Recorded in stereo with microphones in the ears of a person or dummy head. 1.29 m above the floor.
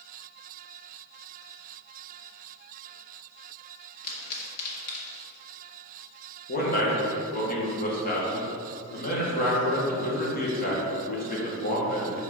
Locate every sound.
4.0 s a pop: 55° left (ahead or behind), 1.6 m
6.5 s a man speaking: 45° left (ahead or behind), 1.4 m